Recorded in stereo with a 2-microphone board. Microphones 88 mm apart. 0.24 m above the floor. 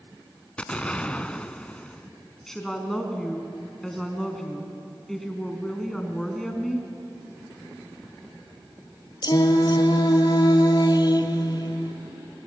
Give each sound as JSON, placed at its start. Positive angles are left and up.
{"t": 0.6, "sound": "an explosion", "side_deg": 15, "distance_m": 0.6}
{"t": 2.5, "sound": "a woman speaking", "side_deg": 5, "distance_m": 2.5}
{"t": 9.2, "sound": "singing", "side_deg": 55, "distance_m": 1.4}